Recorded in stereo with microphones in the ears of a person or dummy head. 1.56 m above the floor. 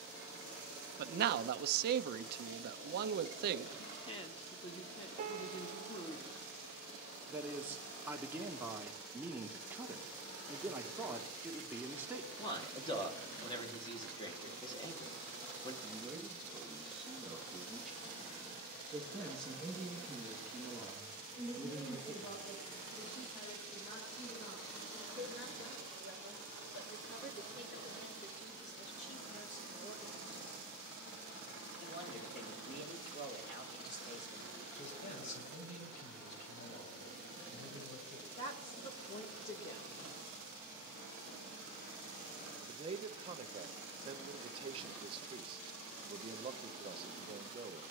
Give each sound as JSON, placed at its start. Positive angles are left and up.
{"t": 1.0, "sound": "a man speaking", "side_deg": -55, "distance_m": 0.6}
{"t": 3.8, "sound": "a woman speaking", "side_deg": 25, "distance_m": 1.5}
{"t": 5.2, "sound": "a piano", "side_deg": -40, "distance_m": 0.6}
{"t": 7.3, "sound": "a man speaking", "side_deg": -10, "distance_m": 1.1}
{"t": 12.4, "sound": "a man speaking", "side_deg": 25, "distance_m": 1.7}
{"t": 15.8, "sound": "a man speaking", "side_deg": 0, "distance_m": 2.5}
{"t": 18.9, "sound": "a man speaking", "side_deg": 5, "distance_m": 2.5}
{"t": 21.4, "sound": "a woman speaking", "side_deg": 30, "distance_m": 4.0}
{"t": 25.1, "sound": "a woman speaking", "side_deg": 70, "distance_m": 4.0}
{"t": 31.8, "sound": "a man speaking", "side_deg": 55, "distance_m": 4.0}
{"t": 34.7, "sound": "a man speaking", "side_deg": 55, "distance_m": 4.5}
{"t": 38.4, "sound": "a woman speaking", "side_deg": 70, "distance_m": 3.5}
{"t": 42.7, "sound": "a man speaking", "side_deg": -30, "distance_m": 0.6}